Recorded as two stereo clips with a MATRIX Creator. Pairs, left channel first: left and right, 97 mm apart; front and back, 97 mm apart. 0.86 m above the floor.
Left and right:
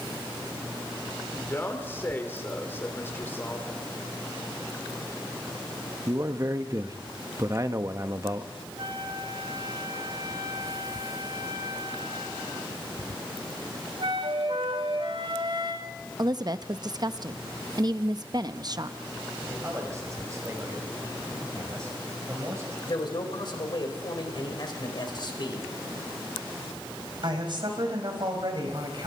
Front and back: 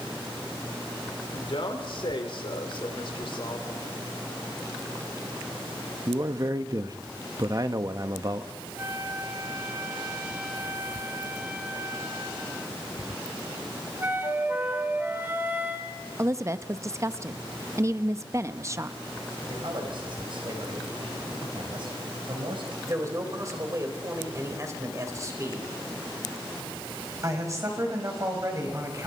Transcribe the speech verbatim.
You don't say so, said Mister Sullivan. You are very good, but I know what I'm about. Elizabeth was disgusted, and even Miss Bennet was shocked. There was no possible way of forming any estimate as to speed. I have suffered enough already on account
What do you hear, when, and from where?
1.3 s a woman speaking: 25° left, 3 m
6.1 s a man speaking: 135° right, 0.9 m
8.8 s a flute: 120° right, 4.5 m
14.0 s a flute: 110° right, 2 m
16.2 s a woman speaking: 125° right, 0.5 m
19.5 s a man speaking: 150° right, 4 m
22.9 s a man speaking: 125° left, 3.5 m
27.2 s a woman speaking: 125° right, 5 m